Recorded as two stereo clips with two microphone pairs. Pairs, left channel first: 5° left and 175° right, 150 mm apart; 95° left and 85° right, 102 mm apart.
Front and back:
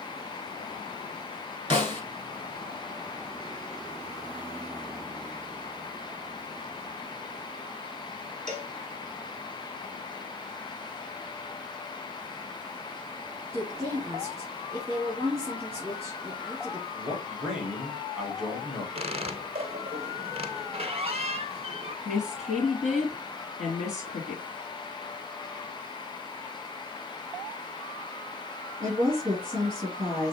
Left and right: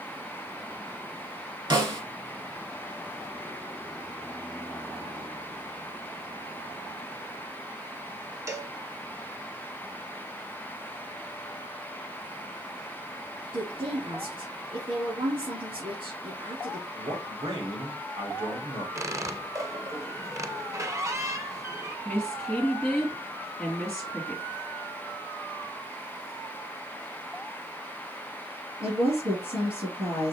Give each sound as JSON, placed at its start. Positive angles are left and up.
{"t": 1.7, "sound": "a snare drum", "azimuth_deg": -120, "distance_m": 1.4}
{"t": 8.5, "sound": "a cowbell", "azimuth_deg": -140, "distance_m": 0.9}
{"t": 13.5, "sound": "a woman speaking", "azimuth_deg": -105, "distance_m": 3.5}
{"t": 16.9, "sound": "a man speaking", "azimuth_deg": -90, "distance_m": 3.0}
{"t": 18.9, "sound": "a squeak", "azimuth_deg": -135, "distance_m": 0.6}
{"t": 22.1, "sound": "a woman speaking", "azimuth_deg": 15, "distance_m": 2.5}
{"t": 28.8, "sound": "a woman speaking", "azimuth_deg": -105, "distance_m": 4.0}